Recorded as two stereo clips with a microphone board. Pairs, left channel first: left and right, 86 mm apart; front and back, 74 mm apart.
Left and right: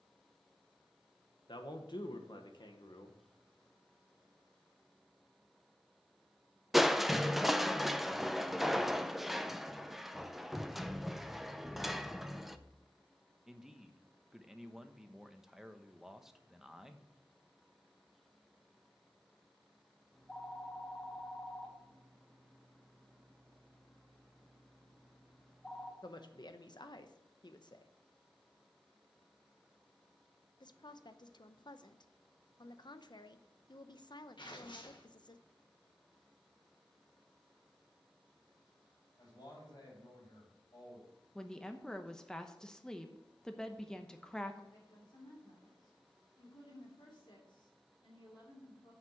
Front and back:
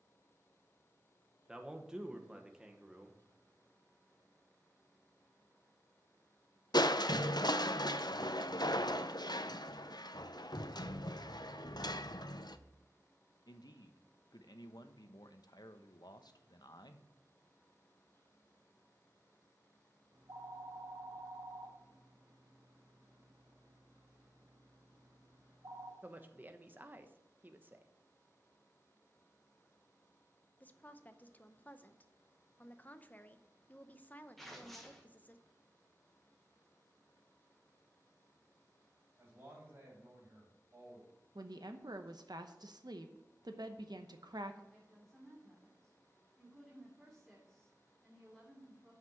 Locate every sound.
1.5 s a man speaking: 100° left, 1.2 m
6.7 s crushing: straight ahead, 0.5 m
13.5 s a man speaking: 5° right, 0.9 m
20.1 s a phone ringing: 170° left, 1.5 m
26.0 s a woman speaking: 120° left, 0.9 m
30.6 s a woman speaking: 65° left, 0.7 m
34.4 s tearing paper: 90° left, 1.6 m
39.2 s a man speaking: 125° left, 5.5 m
41.4 s a woman speaking: 175° left, 0.9 m
44.7 s a woman speaking: 100° left, 3 m